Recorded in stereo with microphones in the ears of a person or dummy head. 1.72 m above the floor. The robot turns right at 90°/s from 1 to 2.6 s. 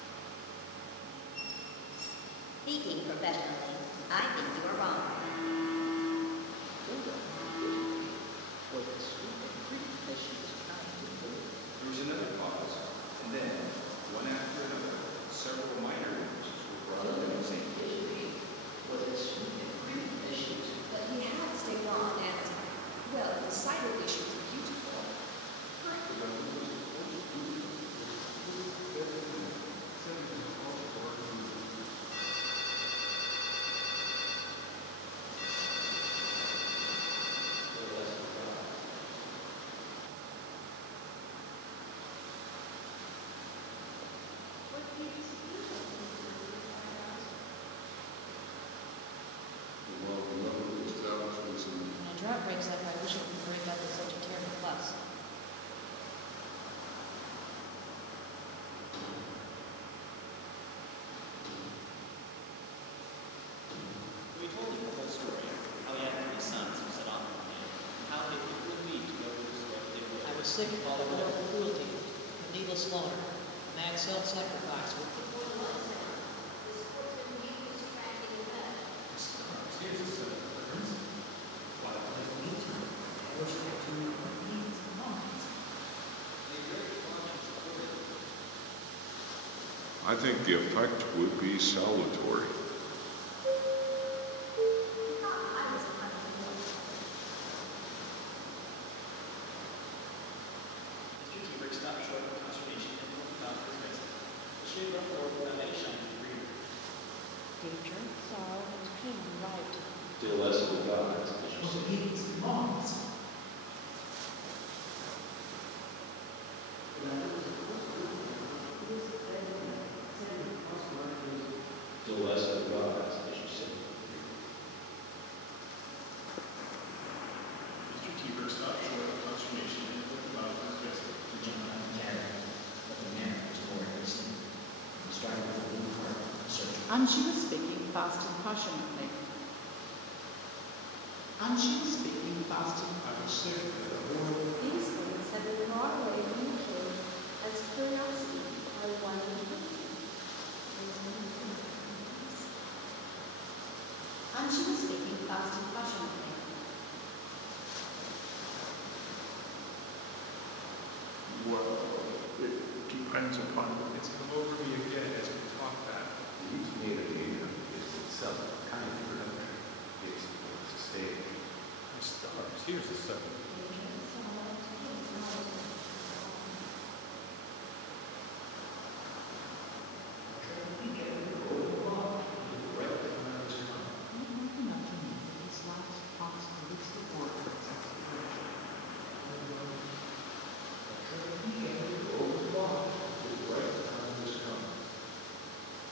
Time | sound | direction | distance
1.3 | a squeak | 45° left (ahead or behind) | 2 m
2.7 | a woman speaking | 60° left (ahead or behind) | 0.9 m
5.0 | a phone buzzing | 5° right (ahead or behind) | 0.8 m
6.8 | a man speaking | 25° right (ahead or behind) | 0.7 m
11.8 | a man speaking | 55° right (ahead or behind) | 1.0 m
17.0 | a man speaking | 50° right (ahead or behind) | 1.6 m
20.9 | a woman speaking | 45° right (ahead or behind) | 1.0 m
26.1 | a man speaking | 60° left (ahead or behind) | 1.3 m
32.1 | a ringtone | 45° left (ahead or behind) | 1.3 m
37.7 | a man speaking | 25° right (ahead or behind) | 2 m
44.7 | a woman speaking | 25° left (ahead or behind) | 1.4 m
49.9 | a man speaking | 55° right (ahead or behind) | 1.0 m
52.0 | a woman speaking | 35° right (ahead or behind) | 0.7 m
58.9 | a cupboard door | 65° left (ahead or behind) | 2 m
64.3 | a man speaking | 35° right (ahead or behind) | 0.9 m
70.2 | a man speaking | 30° left (ahead or behind) | 1.0 m
75.2 | a woman speaking | 45° left (ahead or behind) | 2.5 m
79.1 | a man speaking | 70° right (ahead or behind) | 2.0 m
82.4 | a man speaking | 70° left (ahead or behind) | 2.5 m
84.2 | a man speaking | 25° left (ahead or behind) | 1.7 m
86.5 | a man speaking | 25° left (ahead or behind) | 1.2 m
90.0 | a man speaking | 65° right (ahead or behind) | 0.5 m
93.4 | a chime | 45° right (ahead or behind) | 0.5 m
95.1 | a woman speaking | 70° right (ahead or behind) | 0.9 m
101.2 | a man speaking | 80° left | 1.7 m
107.6 | a woman speaking | 10° left (ahead or behind) | 0.5 m
110.2 | a man speaking | 35° right (ahead or behind) | 1.1 m
111.6 | a man speaking | 65° left (ahead or behind) | 1.1 m
116.9 | a man speaking | 75° right (ahead or behind) | 1.7 m
122.0 | a man speaking | 30° right (ahead or behind) | 2 m
127.9 | a man speaking | 75° left (ahead or behind) | 2 m
131.3 | a man speaking | 40° left (ahead or behind) | 2.0 m
136.9 | a woman speaking | 10° right (ahead or behind) | 0.8 m
141.4 | a woman speaking | 50° left (ahead or behind) | 1.3 m
143.0 | a man speaking | 45° left (ahead or behind) | 0.9 m
144.5 | a woman speaking | 30° right (ahead or behind) | 0.8 m
150.8 | a woman speaking | 50° left (ahead or behind) | 0.8 m
154.3 | a woman speaking | 15° left (ahead or behind) | 1.5 m
161.3 | a man speaking | 65° right (ahead or behind) | 0.7 m
163.9 | a man speaking | 85° left | 1.0 m
166.4 | a man speaking | 25° right (ahead or behind) | 1.1 m
171.9 | a man speaking | 40° left (ahead or behind) | 0.6 m
173.5 | a woman speaking | 55° right (ahead or behind) | 2.5 m
180.2 | a man speaking | 60° left (ahead or behind) | 2.5 m
184.1 | a woman speaking | 75° left (ahead or behind) | 0.7 m
189.2 | a man speaking | 60° right (ahead or behind) | 0.9 m
190.8 | a man speaking | 40° right (ahead or behind) | 1.4 m